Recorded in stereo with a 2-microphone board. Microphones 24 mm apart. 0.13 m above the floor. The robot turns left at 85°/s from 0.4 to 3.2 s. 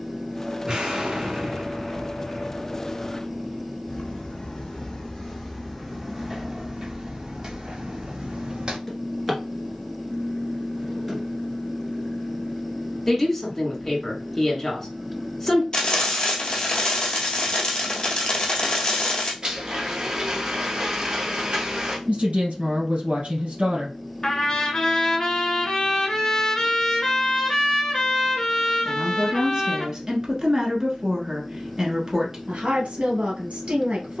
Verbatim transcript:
They do something with paper, he and Joss. Some... Mister Dinsmore was watching his daughter. Then I'll go downstairs and put the matter before her and report. A hard snowball can sting like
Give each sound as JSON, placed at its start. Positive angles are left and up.
{"t": 0.7, "sound": "an explosion", "azimuth_deg": -55, "distance_m": 1.4}
{"t": 3.9, "sound": "footsteps", "side_deg": 45, "distance_m": 1.5}
{"t": 8.9, "sound": "a drawer", "side_deg": 0, "distance_m": 1.2}
{"t": 13.1, "sound": "a woman speaking", "side_deg": 15, "distance_m": 1.5}
{"t": 15.7, "sound": "frying", "side_deg": 35, "distance_m": 1.3}
{"t": 19.4, "sound": "a blender", "side_deg": -30, "distance_m": 1.5}
{"t": 22.1, "sound": "a woman speaking", "side_deg": -65, "distance_m": 2.5}
{"t": 24.2, "sound": "a trumpet", "side_deg": 30, "distance_m": 0.9}
{"t": 28.9, "sound": "a woman speaking", "side_deg": -20, "distance_m": 1.4}
{"t": 32.5, "sound": "a woman speaking", "side_deg": -55, "distance_m": 1.8}